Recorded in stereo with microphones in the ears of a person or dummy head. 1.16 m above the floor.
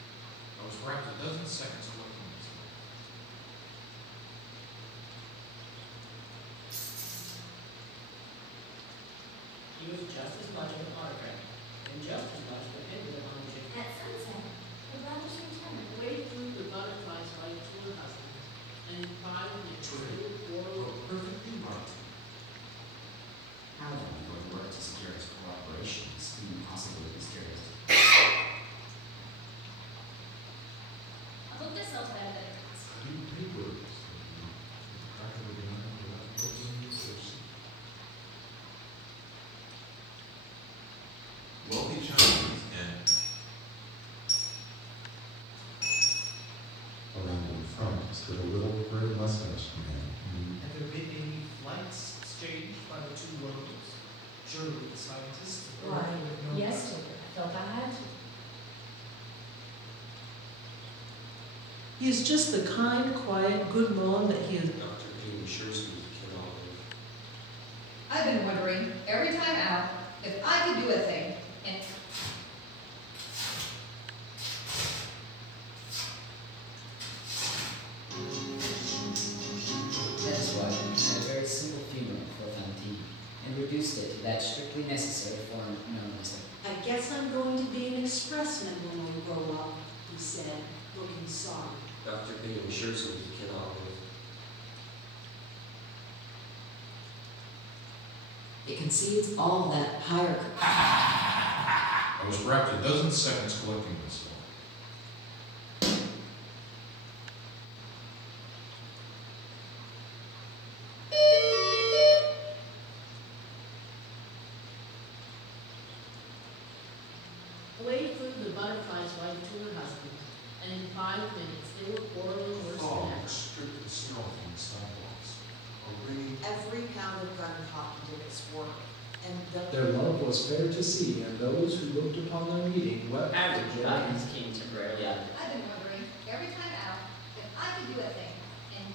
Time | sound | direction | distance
0.6 | a man speaking | 35° left (ahead or behind) | 0.6 m
6.7 | keys jangling | 70° right (ahead or behind) | 0.7 m
9.8 | a man speaking | 70° left (ahead or behind) | 1.4 m
13.7 | a woman speaking | 35° left (ahead or behind) | 1.7 m
15.9 | a woman speaking | 55° left (ahead or behind) | 0.7 m
19.8 | a man speaking | 20° left (ahead or behind) | 1.5 m
23.8 | a man speaking | 40° left (ahead or behind) | 1.7 m
27.9 | a drill | 55° right (ahead or behind) | 0.9 m
31.5 | a woman speaking | 25° left (ahead or behind) | 0.6 m
32.9 | a man speaking | 35° left (ahead or behind) | 1.8 m
36.4 | a squeak | 30° left (ahead or behind) | 1.7 m
41.6 | a man speaking | 50° right (ahead or behind) | 0.8 m
43.1 | a dropped coin | 40° left (ahead or behind) | 0.7 m
47.1 | a man speaking | 45° left (ahead or behind) | 1.6 m
50.6 | a man speaking | 10° left (ahead or behind) | 0.9 m
55.8 | a woman speaking | 45° left (ahead or behind) | 1.4 m
62.0 | a woman speaking | 70° right (ahead or behind) | 0.5 m
64.8 | a man speaking | 35° left (ahead or behind) | 0.7 m
68.1 | a woman speaking | 35° left (ahead or behind) | 1.1 m
71.8 | tearing paper | 10° left (ahead or behind) | 1.0 m
78.1 | a guitar | 50° right (ahead or behind) | 0.6 m
80.2 | a man speaking | 40° left (ahead or behind) | 0.6 m
86.6 | a woman speaking | 40° left (ahead or behind) | 0.7 m
92.0 | a man speaking | 40° left (ahead or behind) | 1.2 m
98.7 | a woman speaking | 60° left (ahead or behind) | 0.8 m
100.6 | laughter | 20° right (ahead or behind) | 1.3 m
102.2 | a man speaking | 55° left (ahead or behind) | 1.0 m
105.8 | a snare drum | 20° right (ahead or behind) | 0.6 m
111.1 | a doorbell | 35° left (ahead or behind) | 1.4 m
117.8 | a woman speaking | 25° right (ahead or behind) | 0.7 m
122.5 | a man speaking | 30° left (ahead or behind) | 1.7 m
126.4 | a woman speaking | 55° left (ahead or behind) | 0.8 m
129.7 | a man speaking | 30° left (ahead or behind) | 1.1 m
133.3 | a man speaking | 60° left (ahead or behind) | 0.9 m
135.3 | a woman speaking | 40° left (ahead or behind) | 0.9 m